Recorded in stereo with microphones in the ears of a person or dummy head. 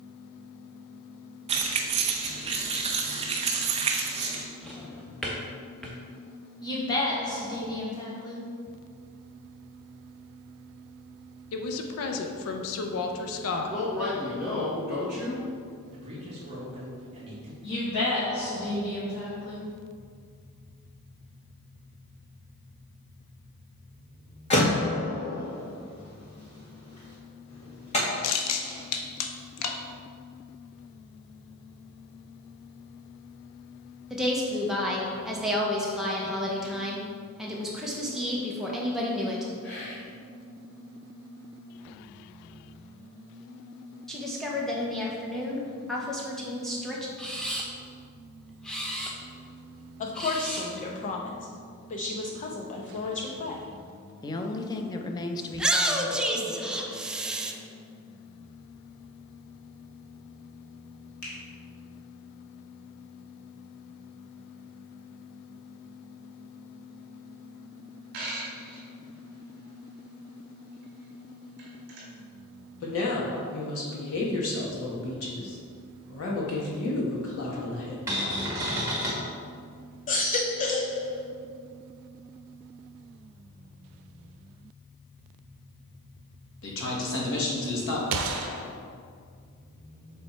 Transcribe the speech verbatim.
You bet, said Davy emphatically. It was a present from Sir Walter Scott. Well, rightly know, don't you? The bridge is broken, and he can... You bet, said Davy emphatically. The days flew by, as they always fly in holiday time, and it was Christmas Eve before anybody knew it. She discovered that in the afternoon, office routines stretched. Of course, Sylvia promised, but she was puzzled by Flora's request. The only thing that remains to be said. Oh, Jesus! But now, you must behave yourselves, little beaches, or I will give you a clap on the head. They tried to send a mission to the stop.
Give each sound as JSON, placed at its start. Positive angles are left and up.
{"t": 1.5, "sound": "keys jangling", "side_deg": -35, "distance_m": 0.5}
{"t": 4.6, "sound": "a drawer", "side_deg": 0, "distance_m": 0.6}
{"t": 6.6, "sound": "a woman speaking", "side_deg": 20, "distance_m": 1.3}
{"t": 11.5, "sound": "a woman speaking", "side_deg": 75, "distance_m": 0.7}
{"t": 13.7, "sound": "a man speaking", "side_deg": 20, "distance_m": 1.9}
{"t": 15.9, "sound": "a man speaking", "side_deg": -30, "distance_m": 1.7}
{"t": 17.6, "sound": "a woman speaking", "side_deg": 65, "distance_m": 1.9}
{"t": 24.5, "sound": "a door slam", "side_deg": 30, "distance_m": 1.7}
{"t": 28.2, "sound": "crushing", "side_deg": 80, "distance_m": 0.6}
{"t": 34.1, "sound": "a woman speaking", "side_deg": -5, "distance_m": 0.9}
{"t": 39.6, "sound": "whispering", "side_deg": 60, "distance_m": 1.3}
{"t": 44.1, "sound": "a woman speaking", "side_deg": 0, "distance_m": 0.8}
{"t": 47.2, "sound": "a camera shutter", "side_deg": 5, "distance_m": 0.7}
{"t": 50.0, "sound": "a woman speaking", "side_deg": 35, "distance_m": 0.8}
{"t": 54.2, "sound": "a woman speaking", "side_deg": 25, "distance_m": 0.6}
{"t": 55.5, "sound": "a shout", "side_deg": 0, "distance_m": 0.7}
{"t": 61.2, "sound": "a finger snap", "side_deg": 80, "distance_m": 2.0}
{"t": 68.1, "sound": "a dropped coin", "side_deg": -55, "distance_m": 1.6}
{"t": 72.8, "sound": "a woman speaking", "side_deg": 70, "distance_m": 1.4}
{"t": 78.1, "sound": "a cupboard door", "side_deg": -15, "distance_m": 1.2}
{"t": 80.1, "sound": "a baby crying", "side_deg": 40, "distance_m": 0.5}
{"t": 86.6, "sound": "a man speaking", "side_deg": 65, "distance_m": 1.7}
{"t": 88.1, "sound": "a gunshot", "side_deg": -80, "distance_m": 0.7}